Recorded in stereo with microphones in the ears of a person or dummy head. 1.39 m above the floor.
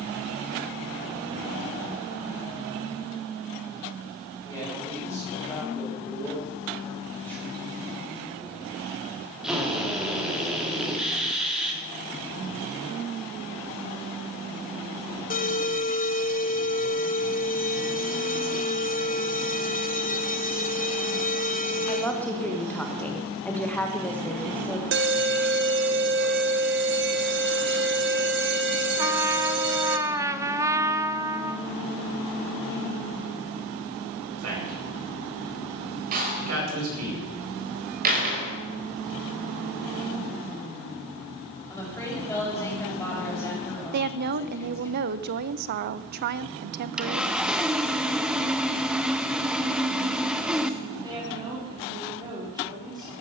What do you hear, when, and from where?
4.4 s a man speaking: 20° left (ahead or behind), 6.5 m; by 8.7 s 5° left (ahead or behind), 4 m
9.4 s a drill: 5° right (ahead or behind), 3.5 m
15.3 s an alarm: 40° left (ahead or behind), 0.7 m
21.9 s a woman speaking: 10° left (ahead or behind), 1.4 m
24.9 s an alarm: 55° right (ahead or behind), 0.8 m
29.0 s a trumpet: 15° right (ahead or behind), 0.5 m
34.2 s a man speaking: 85° right, 8.5 m
36.1 s a door slam: 50° right (ahead or behind), 4 m
41.7 s a woman speaking: 10° left (ahead or behind), 5.5 m
43.9 s a woman speaking: 50° right (ahead or behind), 0.7 m
47.0 s sawing: centre (ahead or behind), 0.9 m
51.0 s a woman speaking: 20° right (ahead or behind), 3.5 m